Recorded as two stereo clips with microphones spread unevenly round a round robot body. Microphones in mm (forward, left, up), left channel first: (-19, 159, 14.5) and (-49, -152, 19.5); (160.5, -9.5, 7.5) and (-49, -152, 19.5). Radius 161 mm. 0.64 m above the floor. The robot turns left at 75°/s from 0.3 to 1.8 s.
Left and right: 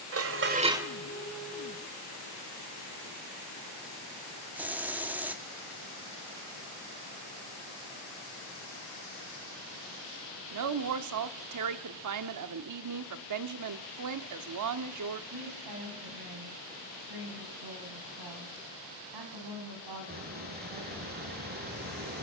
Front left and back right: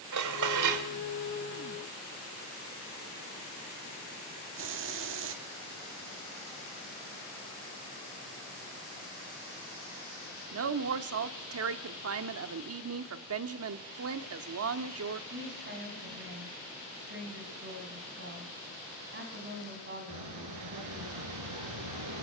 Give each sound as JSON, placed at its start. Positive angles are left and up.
{"t": 0.1, "sound": "dishes clattering", "azimuth_deg": -140, "distance_m": 1.6}
{"t": 4.5, "sound": "a hiss", "azimuth_deg": 180, "distance_m": 0.9}
{"t": 10.5, "sound": "a woman speaking", "azimuth_deg": -120, "distance_m": 1.2}
{"t": 15.3, "sound": "a woman speaking", "azimuth_deg": -105, "distance_m": 6.0}
{"t": 20.1, "sound": "a squeak", "azimuth_deg": -155, "distance_m": 3.5}